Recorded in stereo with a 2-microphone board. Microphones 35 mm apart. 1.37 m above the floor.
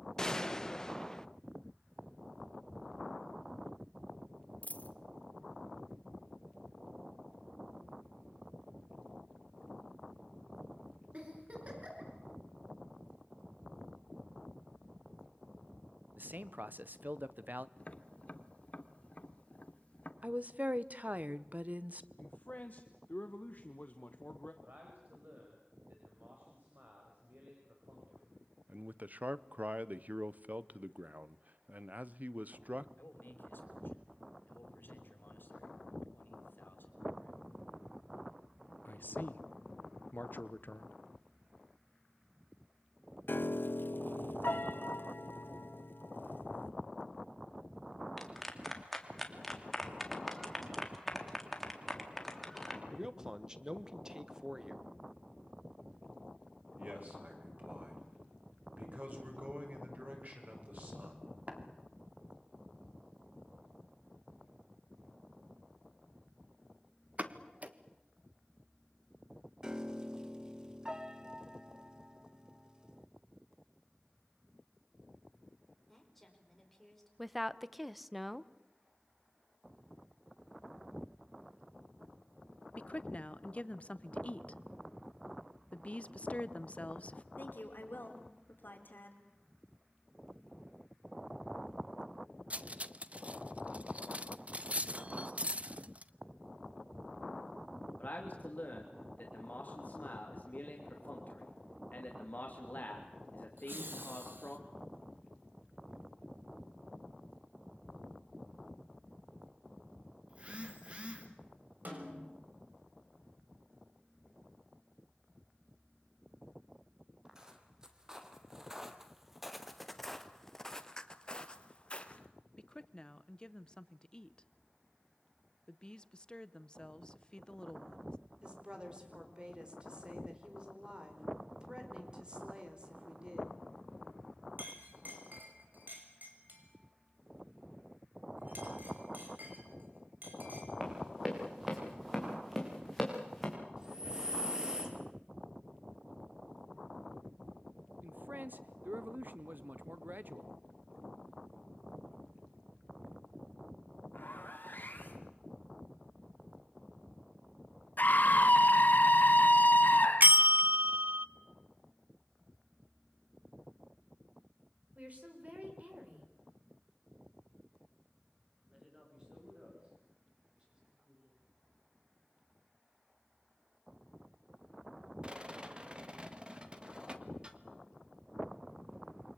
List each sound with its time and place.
0.2 s a gunshot: 15° left (ahead or behind), 0.7 m
4.6 s a dropped coin: 55° left (ahead or behind), 1.5 m
11.1 s a giggle: 45° right (ahead or behind), 8 m
16.2 s a man speaking: 60° right (ahead or behind), 0.9 m
17.8 s tapping: 45° left (ahead or behind), 1.3 m
20.2 s a woman speaking: 45° right (ahead or behind), 1.0 m
22.2 s a man speaking: 50° left (ahead or behind), 1.2 m
24.6 s a man speaking: 65° right (ahead or behind), 5.5 m
28.7 s a man speaking: 50° right (ahead or behind), 0.8 m
33.0 s a man speaking: 85° left, 3.5 m
38.9 s a man speaking: 65° left (ahead or behind), 1.0 m
43.3 s a piano: 85° left, 0.7 m
48.2 s a clap: 5° left (ahead or behind), 3 m
52.9 s a man speaking: 15° right (ahead or behind), 1.4 m
56.8 s a man speaking: 50° right (ahead or behind), 7.5 m
61.5 s tapping: 40° right (ahead or behind), 2.5 m
67.2 s a pop: 45° right (ahead or behind), 1.5 m
69.6 s a piano: 25° right (ahead or behind), 1.0 m
75.9 s a woman speaking: centre (ahead or behind), 5 m
77.2 s a woman speaking: 5° right (ahead or behind), 0.9 m
82.8 s a woman speaking: 45° left (ahead or behind), 0.8 m
87.4 s a woman speaking: 70° left (ahead or behind), 4.5 m
92.5 s cutlery clinking: 40° right (ahead or behind), 0.7 m
98.0 s a man speaking: 50° left (ahead or behind), 3 m
103.6 s laughter: 80° right, 0.6 m
110.3 s a phone buzzing: 40° right (ahead or behind), 3.5 m
111.8 s a snare drum: 60° right (ahead or behind), 6.5 m
117.2 s footsteps: 25° right (ahead or behind), 3 m; by 122.3 s 35° left (ahead or behind), 1.7 m
122.6 s a woman speaking: 30° left (ahead or behind), 0.9 m
128.4 s a woman speaking: 30° right (ahead or behind), 4.5 m
134.6 s a clink: 70° right (ahead or behind), 6 m
140.8 s running footsteps: 20° right (ahead or behind), 6 m; by 143.6 s centre (ahead or behind), 6.5 m
143.8 s breathing: 25° right (ahead or behind), 4.5 m
148.0 s a man speaking: 65° right (ahead or behind), 0.6 m
154.1 s a zipper: 65° left (ahead or behind), 3.5 m
158.0 s a scream: 55° left (ahead or behind), 1.6 m
160.2 s a bell: 65° right (ahead or behind), 0.7 m
164.9 s a woman speaking: 50° right (ahead or behind), 5 m
168.7 s a woman speaking: 30° right (ahead or behind), 9 m
175.2 s a rattle: 35° right (ahead or behind), 1.7 m